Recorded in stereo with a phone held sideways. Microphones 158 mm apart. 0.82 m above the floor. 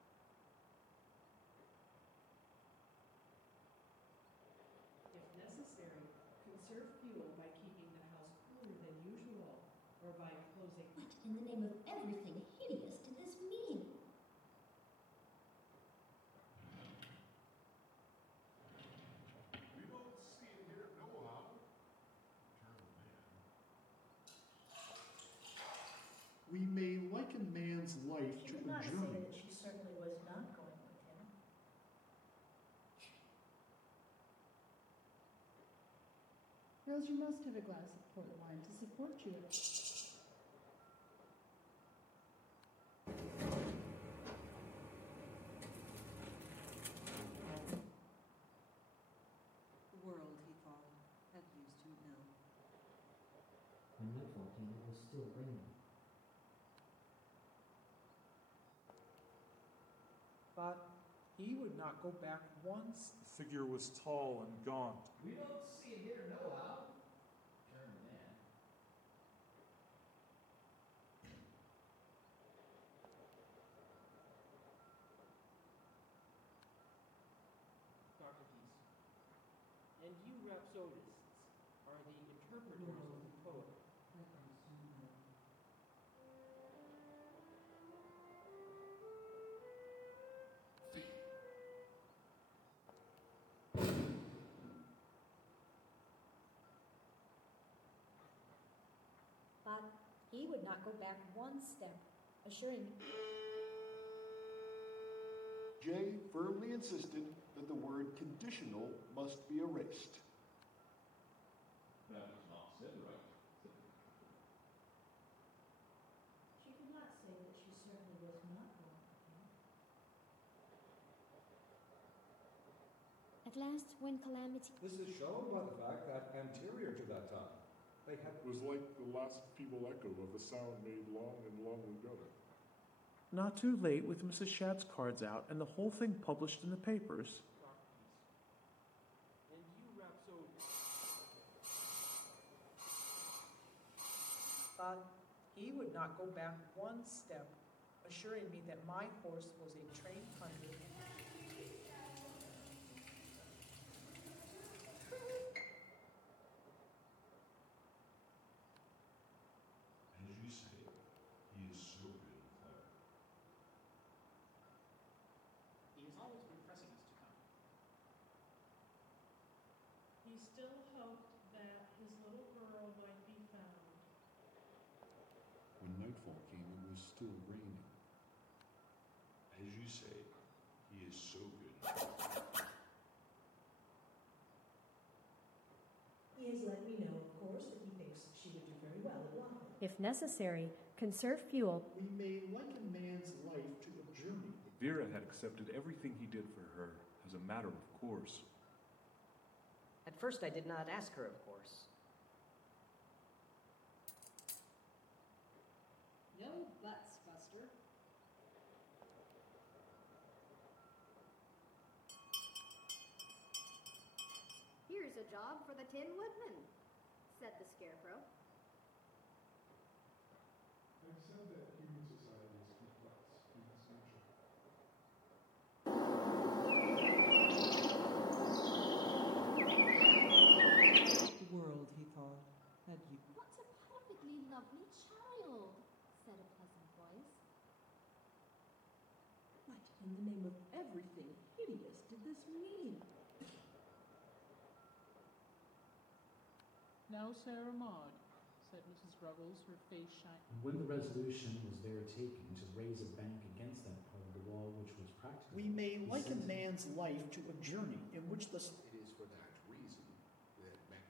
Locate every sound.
5.1 s a woman speaking: 65° right (ahead or behind), 9.5 m; by 10.8 s 40° right (ahead or behind), 7.5 m
10.9 s a woman speaking: 30° left (ahead or behind), 4.5 m
16.5 s a drawer: 30° right (ahead or behind), 2.5 m
19.7 s a man speaking: 10° left (ahead or behind), 5.5 m
24.3 s a splash: 30° right (ahead or behind), 8.5 m
26.5 s a man speaking: 50° left (ahead or behind), 1.5 m
28.4 s a woman speaking: 15° left (ahead or behind), 5 m
33.0 s whispering: 65° right (ahead or behind), 2.5 m
36.9 s a woman speaking: 55° right (ahead or behind), 1.3 m
39.5 s a bird: 55° right (ahead or behind), 3 m
43.1 s a cupboard door: 15° right (ahead or behind), 0.9 m
49.9 s a woman speaking: centre (ahead or behind), 2.5 m
54.0 s a man speaking: 30° left (ahead or behind), 3 m
60.6 s a woman speaking: 30° right (ahead or behind), 1.5 m
63.2 s a man speaking: 15° right (ahead or behind), 0.9 m
65.2 s a man speaking: 55° right (ahead or behind), 5 m
71.2 s a thud: 70° right (ahead or behind), 9 m
78.2 s a man speaking: 60° right (ahead or behind), 1.8 m
82.7 s a woman speaking: 35° right (ahead or behind), 7 m
86.1 s a flute: 50° right (ahead or behind), 6.5 m
90.8 s whispering: 25° left (ahead or behind), 0.7 m
93.7 s an explosion: 30° left (ahead or behind), 1.9 m
99.7 s a woman speaking: 30° right (ahead or behind), 1.5 m
103.0 s a violin: 20° left (ahead or behind), 2.5 m
105.8 s a man speaking: 5° left (ahead or behind), 1.4 m
112.1 s a man speaking: 50° right (ahead or behind), 8 m
116.6 s a woman speaking: 80° right, 9 m
123.5 s a woman speaking: 40° left (ahead or behind), 0.7 m
124.8 s a man speaking: 60° right (ahead or behind), 2.5 m
128.4 s a man speaking: 10° right (ahead or behind), 1.8 m
133.3 s a woman speaking: 15° left (ahead or behind), 0.6 m
137.6 s a man speaking: 30° right (ahead or behind), 2.5 m
140.6 s a doorbell: 55° right (ahead or behind), 2 m
144.8 s a woman speaking: 5° left (ahead or behind), 1.5 m
149.9 s a running tap: 5° left (ahead or behind), 3 m
155.6 s a piano: 75° right (ahead or behind), 1.6 m
160.1 s a man speaking: centre (ahead or behind), 6 m
165.9 s a man speaking: 5° right (ahead or behind), 5.5 m
170.2 s a woman speaking: 60° right (ahead or behind), 4 m
175.8 s a man speaking: 65° right (ahead or behind), 1.3 m
179.5 s a man speaking: 5° left (ahead or behind), 2.5 m
181.8 s a zipper: 45° left (ahead or behind), 1.1 m
186.4 s a woman speaking: 75° right (ahead or behind), 4 m
189.8 s a woman speaking: 15° right (ahead or behind), 0.6 m
191.9 s a man speaking: 65° right (ahead or behind), 2.5 m
194.8 s a man speaking: 10° right (ahead or behind), 1.2 m
200.1 s a man speaking: 5° left (ahead or behind), 1.1 m
204.1 s a dropped coin: 70° left (ahead or behind), 1.0 m
206.3 s a woman speaking: 40° left (ahead or behind), 2.5 m
212.1 s a bell: 55° right (ahead or behind), 1.0 m
214.9 s a woman speaking: 15° left (ahead or behind), 1.5 m
221.0 s a man speaking: 65° right (ahead or behind), 6.5 m
225.9 s a bird: 25° left (ahead or behind), 0.6 m
231.4 s a woman speaking: 45° right (ahead or behind), 0.9 m
233.3 s a woman speaking: 25° right (ahead or behind), 1.1 m
239.7 s a woman speaking: 15° right (ahead or behind), 1.3 m
243.4 s a splash: 30° right (ahead or behind), 8.5 m
247.1 s a woman speaking: 25° left (ahead or behind), 0.7 m
250.5 s a man speaking: 10° left (ahead or behind), 2 m
255.5 s a man speaking: 50° right (ahead or behind), 1.7 m
258.8 s a man speaking: 25° right (ahead or behind), 2.5 m